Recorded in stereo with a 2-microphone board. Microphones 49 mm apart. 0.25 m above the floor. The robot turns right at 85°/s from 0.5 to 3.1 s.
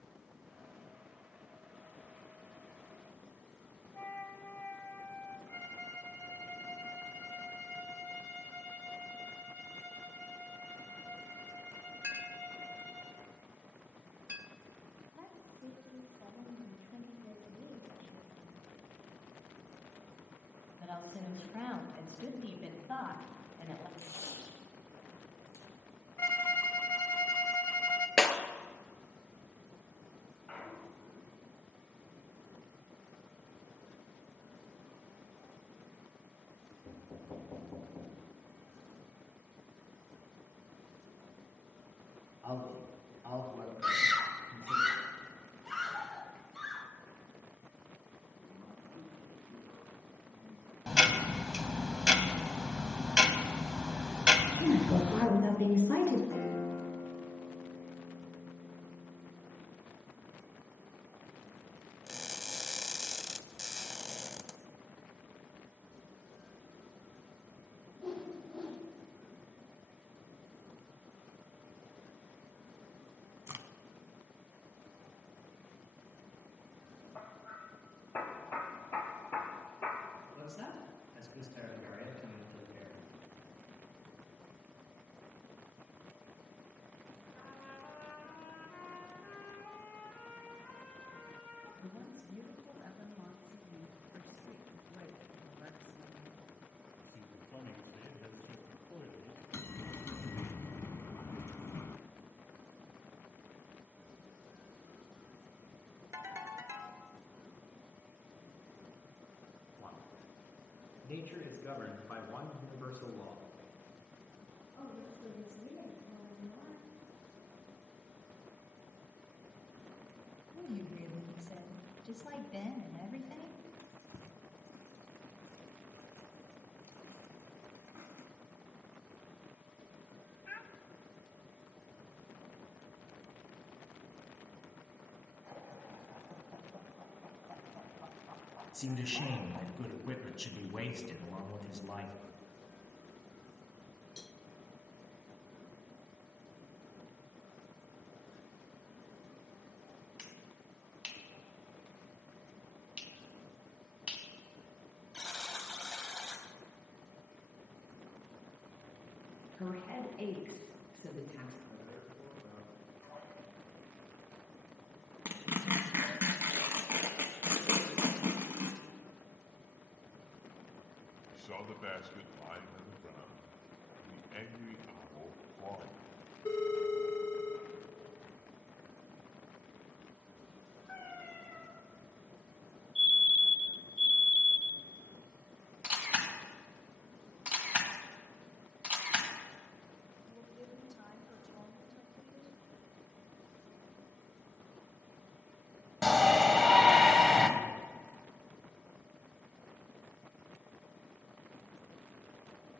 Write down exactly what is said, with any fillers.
But Alcinous frowned and stood deep in thought, and at last, I'll wait. I'll work. Without being sighted. What's that? Asked Miss Taragaria coming into the pair. The once beautiful Evan-Monty youth purchased it with weight from the Rex Sunday. See, the funny thing has kept the coil. One. Nature is governed by one universal law. Oh, that's what it's here. Oh, you really said, just like Ben and everything? It seemed a shame that good equipment should be wasted along with his life. Her head aches, said the tax collector. He saw the basket lying on the ground, and the angry owl clawing.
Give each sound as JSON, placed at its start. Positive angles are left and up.
{"t": 3.9, "sound": "a flute", "side_deg": 45, "distance_m": 0.7}
{"t": 5.5, "sound": "a violin", "side_deg": 50, "distance_m": 6.0}
{"t": 12.0, "sound": "a clink", "side_deg": -35, "distance_m": 0.8}
{"t": 15.1, "sound": "a woman speaking", "side_deg": -35, "distance_m": 1.7}
{"t": 20.8, "sound": "a woman speaking", "side_deg": -30, "distance_m": 1.6}
{"t": 24.0, "sound": "tape being pulled", "side_deg": 70, "distance_m": 3.5}
{"t": 26.2, "sound": "a violin", "side_deg": 70, "distance_m": 0.5}
{"t": 28.2, "sound": "breaking glass", "side_deg": 15, "distance_m": 0.9}
{"t": 30.5, "sound": "a clunk", "side_deg": 25, "distance_m": 1.5}
{"t": 36.9, "sound": "knocking", "side_deg": 40, "distance_m": 1.0}
{"t": 42.4, "sound": "a man speaking", "side_deg": -40, "distance_m": 1.9}
{"t": 43.8, "sound": "a scream", "side_deg": -10, "distance_m": 1.3}
{"t": 48.4, "sound": "a man speaking", "side_deg": 5, "distance_m": 5.5}
{"t": 50.9, "sound": "ticking", "side_deg": -15, "distance_m": 1.0}
{"t": 54.5, "sound": "a woman speaking", "side_deg": 40, "distance_m": 3.0}
{"t": 56.3, "sound": "a guitar", "side_deg": 70, "distance_m": 3.0}
{"t": 62.1, "sound": "crushing", "side_deg": 0, "distance_m": 0.6}
{"t": 68.0, "sound": "a whoosh", "side_deg": 10, "distance_m": 2.5}
{"t": 73.5, "sound": "a crack", "side_deg": -55, "distance_m": 0.5}
{"t": 77.2, "sound": "hammering", "side_deg": 45, "distance_m": 3.5}
{"t": 80.3, "sound": "a man speaking", "side_deg": -10, "distance_m": 4.5}
{"t": 87.3, "sound": "a trumpet", "side_deg": 30, "distance_m": 6.5}
{"t": 91.8, "sound": "a woman speaking", "side_deg": -35, "distance_m": 1.1}
{"t": 97.0, "sound": "a man speaking", "side_deg": 40, "distance_m": 1.6}
{"t": 99.5, "sound": "a bell", "side_deg": 60, "distance_m": 0.6}
{"t": 106.1, "sound": "a ringtone", "side_deg": -80, "distance_m": 1.4}
{"t": 109.8, "sound": "a man speaking", "side_deg": 30, "distance_m": 2.0}
{"t": 114.8, "sound": "a woman speaking", "side_deg": 60, "distance_m": 3.5}
{"t": 120.5, "sound": "a woman speaking", "side_deg": 15, "distance_m": 1.2}
{"t": 123.8, "sound": "a drawer", "side_deg": -50, "distance_m": 1.4}
{"t": 130.5, "sound": "a child speaking", "side_deg": 40, "distance_m": 0.7}
{"t": 135.4, "sound": "laughter", "side_deg": -30, "distance_m": 1.4}
{"t": 138.7, "sound": "a man speaking", "side_deg": -5, "distance_m": 1.7}
{"t": 144.2, "sound": "a cowbell", "side_deg": 0, "distance_m": 0.7}
{"t": 150.2, "sound": "a finger snap", "side_deg": -20, "distance_m": 1.7}
{"t": 155.1, "sound": "a buzzer", "side_deg": 15, "distance_m": 1.7}
{"t": 159.6, "sound": "a woman speaking", "side_deg": 25, "distance_m": 4.0}
{"t": 161.7, "sound": "a man speaking", "side_deg": 45, "distance_m": 3.0}
{"t": 163.0, "sound": "dishes clattering", "side_deg": 45, "distance_m": 5.5}
{"t": 165.2, "sound": "tearing paper", "side_deg": -45, "distance_m": 1.2}
{"t": 171.3, "sound": "a man speaking", "side_deg": 15, "distance_m": 0.9}
{"t": 176.4, "sound": "a phone ringing", "side_deg": 65, "distance_m": 2.5}
{"t": 180.9, "sound": "a cat meowing", "side_deg": 40, "distance_m": 6.5}
{"t": 182.9, "sound": "a fire alarm", "side_deg": -10, "distance_m": 1.9}
{"t": 185.8, "sound": "a camera shutter", "side_deg": -20, "distance_m": 1.7}
{"t": 190.2, "sound": "a woman speaking", "side_deg": -5, "distance_m": 1.6}
{"t": 196.0, "sound": "a shout", "side_deg": -15, "distance_m": 1.5}